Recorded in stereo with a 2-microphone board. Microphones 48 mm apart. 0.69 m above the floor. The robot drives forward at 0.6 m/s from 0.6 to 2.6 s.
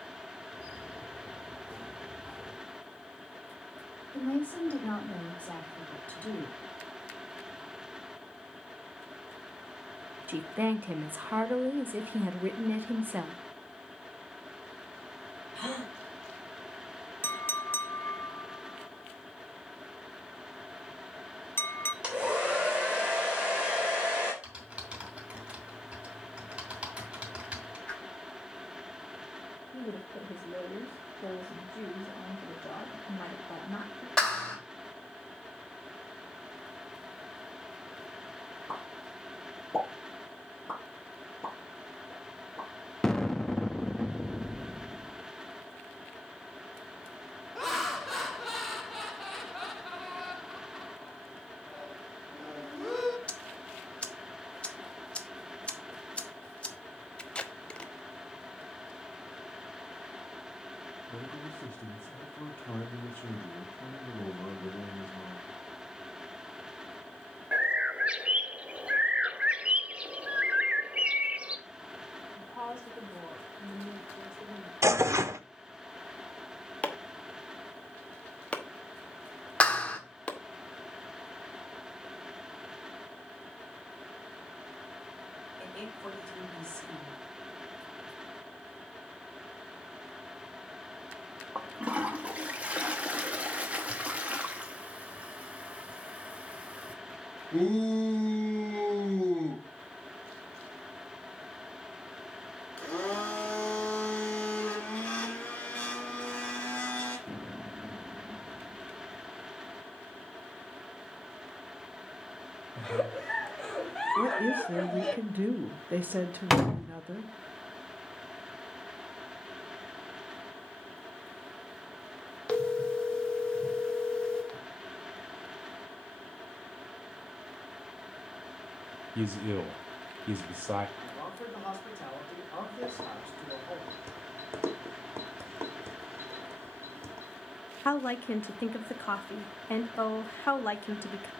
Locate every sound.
4.1 s a woman speaking: 30° left (ahead or behind), 2.5 m
10.3 s a woman speaking: 40° right (ahead or behind), 0.9 m
15.6 s a gasp: centre (ahead or behind), 4.5 m
17.2 s a clink: 50° left (ahead or behind), 0.6 m
22.0 s a hair dryer: 20° right (ahead or behind), 3.5 m
24.4 s typing on a keyboard: 20° right (ahead or behind), 2 m
27.9 s a whoosh: 20° left (ahead or behind), 1.7 m
29.7 s a woman speaking: 35° left (ahead or behind), 1.3 m
34.2 s a clap: 5° left (ahead or behind), 4.5 m
38.7 s a pop: 15° left (ahead or behind), 4 m
43.0 s an explosion: 10° left (ahead or behind), 0.7 m
47.5 s laughter: 5° right (ahead or behind), 1.6 m
53.3 s ticking: 25° left (ahead or behind), 0.9 m
57.2 s tape being pulled: 25° left (ahead or behind), 0.7 m
61.1 s a man speaking: 30° left (ahead or behind), 1.3 m
67.5 s a bird: 25° right (ahead or behind), 0.5 m
72.3 s a woman speaking: 25° right (ahead or behind), 2.5 m
74.8 s tearing paper: 85° right, 0.6 m
76.8 s chopping: 25° left (ahead or behind), 1.0 m
79.6 s a clap: 25° left (ahead or behind), 1.1 m
85.6 s a woman speaking: 10° left (ahead or behind), 3.5 m
91.5 s a toilet flushing: 30° right (ahead or behind), 0.9 m
97.5 s a shout: 15° left (ahead or behind), 4.5 m
102.8 s a blender: 20° left (ahead or behind), 2 m
107.3 s an explosion: 20° right (ahead or behind), 3 m
112.8 s a giggle: 10° left (ahead or behind), 0.7 m
114.2 s a woman speaking: 40° right (ahead or behind), 0.8 m
116.5 s a door slam: centre (ahead or behind), 1.5 m
122.5 s a phone ringing: 25° left (ahead or behind), 1.1 m
129.2 s a man speaking: 40° right (ahead or behind), 0.6 m
131.0 s a man speaking: 20° left (ahead or behind), 2.0 m
132.8 s keys jangling: 70° right (ahead or behind), 1.4 m
137.8 s a woman speaking: 45° left (ahead or behind), 0.7 m